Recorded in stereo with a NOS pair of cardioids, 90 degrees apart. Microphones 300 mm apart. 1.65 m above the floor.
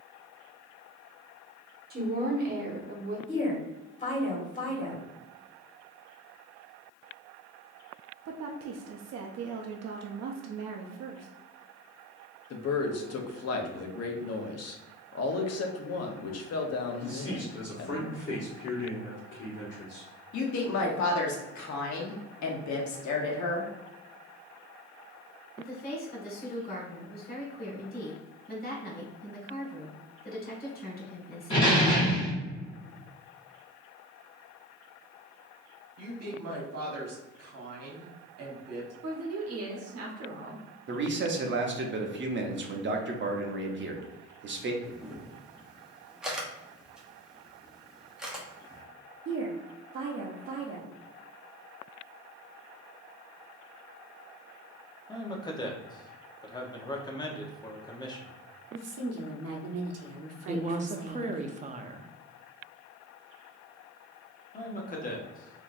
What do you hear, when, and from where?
1.9 s a woman speaking: 30° right, 1.7 m
3.3 s a woman speaking: 25° left, 1.9 m
8.2 s a woman speaking: 60° right, 0.6 m
12.5 s a man speaking: 55° left, 0.9 m
17.0 s a man speaking: 35° left, 1.3 m
20.3 s a woman speaking: 70° left, 1.1 m
25.6 s a woman speaking: 30° left, 1.9 m
31.5 s a door slam: 15° left, 1.9 m
36.0 s a woman speaking: 55° right, 1.5 m
39.0 s a woman speaking: 55° right, 1.2 m
40.9 s a man speaking: 40° right, 0.9 m
44.8 s a camera shutter: 5° right, 1.0 m
49.2 s a woman speaking: 45° right, 0.8 m
55.1 s a man speaking: 15° left, 0.9 m
58.7 s a woman speaking: 55° right, 1.1 m
60.5 s a woman speaking: 25° right, 0.6 m
64.5 s a man speaking: 25° left, 1.2 m